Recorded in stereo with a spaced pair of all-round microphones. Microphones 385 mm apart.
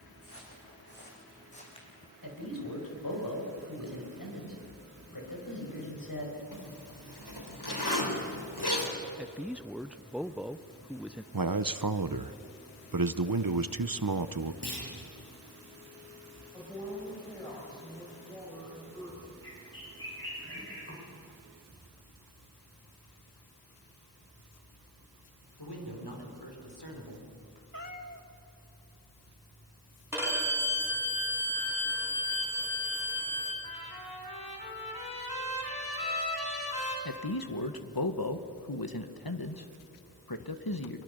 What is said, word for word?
At these words, Lobo, who was in attendance, pricked up his ears and said, At these words, Bobo, who was in... My eyes followed her, but as the window was too small to open... The window not at first discernible. At these words, Bobo, who was in attendance, pricked up his ears.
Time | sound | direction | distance
0.2 | footsteps | 35° left (ahead or behind) | 5.5 m
2.2 | a man speaking | 60° left (ahead or behind) | 5 m
6.5 | a zipper | 80° left | 3.5 m
9.2 | a man speaking | 5° right (ahead or behind) | 0.6 m
11.3 | a man speaking | 60° right (ahead or behind) | 0.8 m
14.6 | a clunk | 80° left | 8 m
16.5 | a woman speaking | 5° left (ahead or behind) | 7.5 m
19.4 | a bird | 35° left (ahead or behind) | 6 m
25.6 | a man speaking | 75° left (ahead or behind) | 4.5 m
27.7 | a cat meowing | 60° right (ahead or behind) | 1.6 m
30.1 | a violin | 5° right (ahead or behind) | 6 m
33.6 | a trumpet | 75° left (ahead or behind) | 4 m
37.0 | a man speaking | 65° left (ahead or behind) | 1.4 m